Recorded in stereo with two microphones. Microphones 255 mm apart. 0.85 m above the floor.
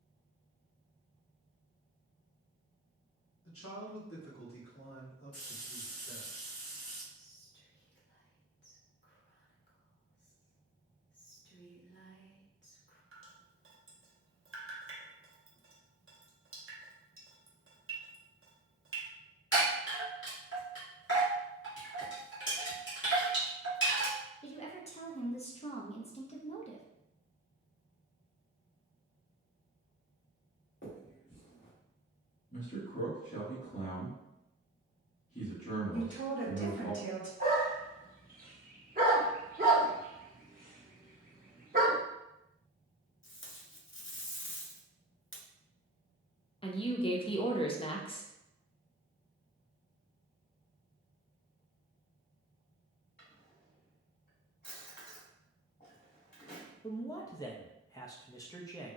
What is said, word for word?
A child with difficulty climbed up the steep steps. Streetlight Chronicles. Streetlight Chronicles. Did you ever tell him the strong instinctive motive? Mister Crook, Shelby Clown. He's a journalist. You told a different tale. And you gave the orders, Max. What then? Asked Mister J.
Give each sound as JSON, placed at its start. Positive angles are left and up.
{"t": 3.5, "sound": "a man speaking", "side_deg": 60, "distance_m": 0.8}
{"t": 5.3, "sound": "a running tap", "side_deg": 70, "distance_m": 1.3}
{"t": 7.1, "sound": "whispering", "side_deg": 45, "distance_m": 1.1}
{"t": 13.1, "sound": "dripping", "side_deg": -55, "distance_m": 0.6}
{"t": 19.5, "sound": "a chime", "side_deg": 50, "distance_m": 1.6}
{"t": 24.4, "sound": "a woman speaking", "side_deg": 25, "distance_m": 0.6}
{"t": 30.8, "sound": "a finger snap", "side_deg": 50, "distance_m": 1.4}
{"t": 32.5, "sound": "a man speaking", "side_deg": 30, "distance_m": 1.1}
{"t": 35.9, "sound": "a woman speaking", "side_deg": 45, "distance_m": 1.4}
{"t": 37.4, "sound": "a dog barking", "side_deg": -35, "distance_m": 0.7}
{"t": 43.2, "sound": "tape being pulled", "side_deg": 50, "distance_m": 0.5}
{"t": 46.6, "sound": "a woman speaking", "side_deg": 20, "distance_m": 0.5}
{"t": 53.2, "sound": "a drawer", "side_deg": 40, "distance_m": 1.3}
{"t": 56.8, "sound": "a man speaking", "side_deg": 15, "distance_m": 0.6}